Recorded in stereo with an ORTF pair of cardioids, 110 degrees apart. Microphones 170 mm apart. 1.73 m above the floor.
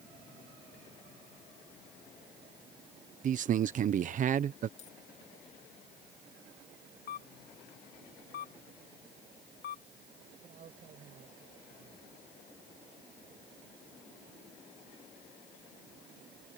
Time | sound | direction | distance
3.2 | a man speaking | 50° right | ?
4.8 | a dropped coin | 40° left | ?
7.1 | a camera shutter | 70° left | ?
10.4 | a man speaking | 50° right | ?